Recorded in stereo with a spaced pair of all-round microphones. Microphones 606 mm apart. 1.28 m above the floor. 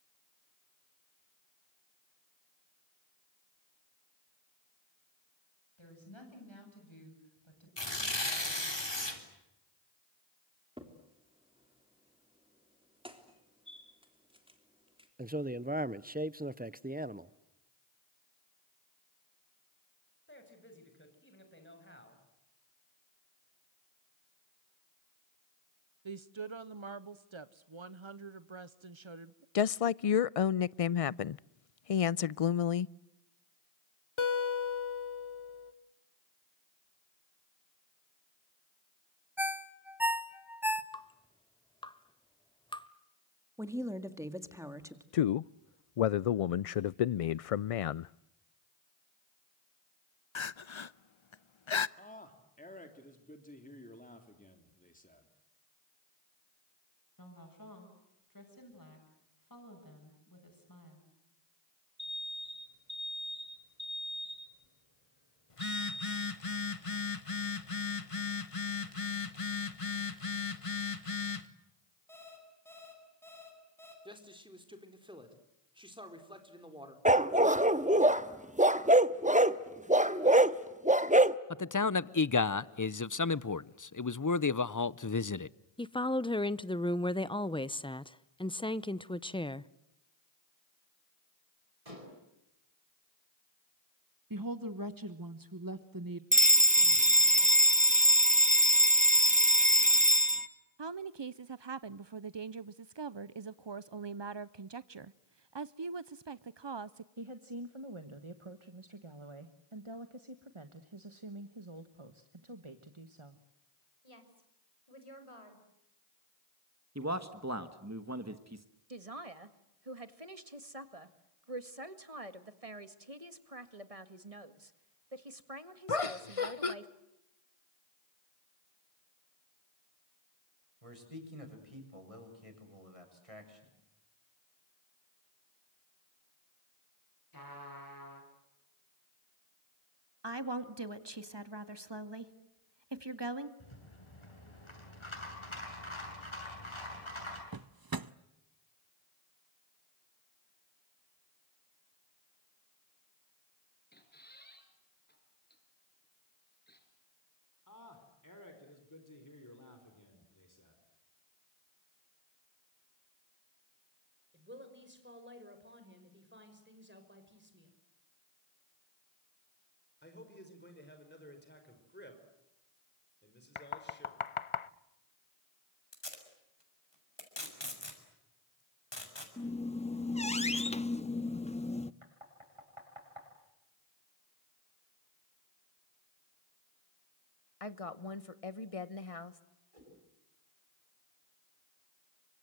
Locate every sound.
5.8 s a woman speaking: 55° left (ahead or behind), 9 m
7.8 s tearing paper: 50° left (ahead or behind), 4 m
10.8 s a crack: 10° right (ahead or behind), 3.5 m
15.2 s a man speaking: 15° right (ahead or behind), 0.8 m
20.3 s a man speaking: 20° left (ahead or behind), 6 m
26.1 s a woman speaking: 55° right (ahead or behind), 0.8 m
29.6 s a woman speaking: 75° left (ahead or behind), 0.6 m
34.2 s a guitar: 55° left (ahead or behind), 1.6 m
39.4 s a ringtone: 5° right (ahead or behind), 1.3 m
40.9 s dripping: 10° left (ahead or behind), 1.1 m
43.6 s a woman speaking: 5° right (ahead or behind), 1.9 m
45.1 s a man speaking: 75° left (ahead or behind), 0.5 m
50.4 s crying: 55° left (ahead or behind), 0.7 m
52.0 s a man speaking: 15° left (ahead or behind), 3.5 m
57.2 s a woman speaking: 35° left (ahead or behind), 7 m
62.0 s an alarm: 80° right, 4.5 m
65.5 s a phone buzzing: 70° left (ahead or behind), 1.6 m
72.1 s an alarm clock: 5° left (ahead or behind), 7 m
74.0 s a man speaking: 10° right (ahead or behind), 4 m
77.0 s a dog barking: 15° right (ahead or behind), 0.8 m
81.5 s a man speaking: 35° left (ahead or behind), 0.7 m
85.8 s a woman speaking: 10° left (ahead or behind), 0.8 m
91.8 s dishes clattering: 80° right, 7.5 m
94.3 s a woman speaking: 35° right (ahead or behind), 1.2 m
96.3 s a fire alarm: 15° right (ahead or behind), 0.8 m
100.8 s a woman speaking: 50° right (ahead or behind), 0.6 m
107.2 s a woman speaking: 60° right (ahead or behind), 1.4 m
114.0 s a woman speaking: 65° left (ahead or behind), 6 m
117.0 s a man speaking: 30° right (ahead or behind), 1.2 m
118.9 s a man speaking: 85° right, 2.0 m
125.9 s laughter: 70° left (ahead or behind), 1.5 m
130.8 s a man speaking: 75° right (ahead or behind), 7 m
137.3 s a trumpet: 35° left (ahead or behind), 6.5 m
140.2 s a woman speaking: 45° right (ahead or behind), 2.0 m
143.6 s a rattle: 55° left (ahead or behind), 7 m
147.5 s a drawer: 40° right (ahead or behind), 0.7 m
153.9 s a squeak: 15° left (ahead or behind), 4 m
157.7 s a man speaking: 35° left (ahead or behind), 4.5 m
164.3 s a woman speaking: 20° right (ahead or behind), 5.5 m
170.0 s a man speaking: 20° left (ahead or behind), 5 m
173.6 s knocking: 60° left (ahead or behind), 0.7 m
175.9 s tape being pulled: 50° left (ahead or behind), 5.5 m
179.4 s a squeak: 10° left (ahead or behind), 0.7 m
182.0 s knocking: 65° right (ahead or behind), 7 m
187.6 s a woman speaking: 75° left (ahead or behind), 1.5 m
189.7 s a whoosh: 80° right, 8.5 m